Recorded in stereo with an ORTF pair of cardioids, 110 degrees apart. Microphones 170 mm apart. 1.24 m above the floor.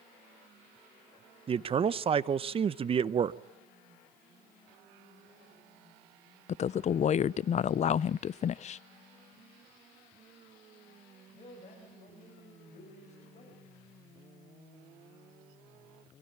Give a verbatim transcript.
The eternal cycle seems to be at work. But the little lawyer did not allow him to finish.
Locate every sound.
1.5 s a man speaking: 30° right, 0.8 m
6.5 s a woman speaking: 40° left, 0.5 m
11.4 s a man speaking: 40° left, 7.5 m